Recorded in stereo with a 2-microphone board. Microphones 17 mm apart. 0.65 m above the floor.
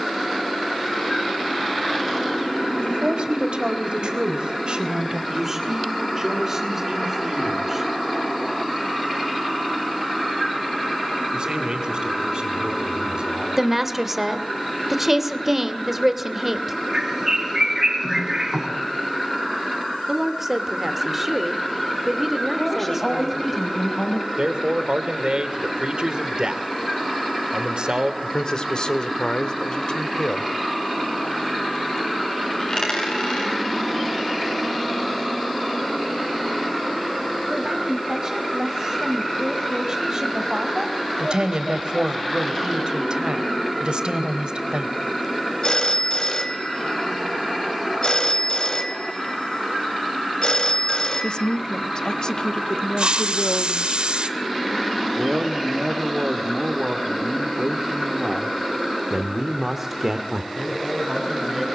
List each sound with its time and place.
2.8 s a woman speaking: 70° right (ahead or behind), 4 m
5.3 s a man speaking: 20° right (ahead or behind), 8 m
11.3 s a man speaking: 55° right (ahead or behind), 5 m
13.6 s a woman speaking: 15° right (ahead or behind), 2 m
16.9 s a bird: 30° right (ahead or behind), 5 m
20.1 s a woman speaking: 15° right (ahead or behind), 2.5 m
22.6 s a woman speaking: 10° left (ahead or behind), 4 m
24.4 s a man speaking: 65° right (ahead or behind), 2 m
28.2 s a man speaking: 50° left (ahead or behind), 1.8 m
32.6 s a dropped coin: 40° left (ahead or behind), 5.5 m
37.5 s a woman speaking: 50° right (ahead or behind), 3 m
41.2 s a woman speaking: 60° right (ahead or behind), 2.5 m
45.6 s a phone ringing: 50° left (ahead or behind), 2.0 m
51.2 s a woman speaking: 55° left (ahead or behind), 0.8 m
53.0 s a hiss: 75° right (ahead or behind), 1.6 m
55.2 s a man speaking: 60° right (ahead or behind), 1.7 m
59.1 s a man speaking: 15° right (ahead or behind), 1.8 m
60.5 s a man speaking: centre (ahead or behind), 5.5 m